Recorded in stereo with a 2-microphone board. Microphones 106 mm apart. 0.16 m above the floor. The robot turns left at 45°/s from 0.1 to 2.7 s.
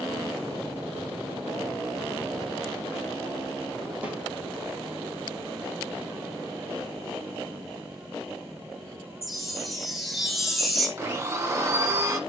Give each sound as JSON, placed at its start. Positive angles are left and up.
{"t": 4.0, "sound": "a snare drum", "side_deg": -15, "distance_m": 6.0}
{"t": 9.2, "sound": "a chime", "side_deg": 0, "distance_m": 3.0}
{"t": 11.0, "sound": "a blender", "side_deg": -30, "distance_m": 1.5}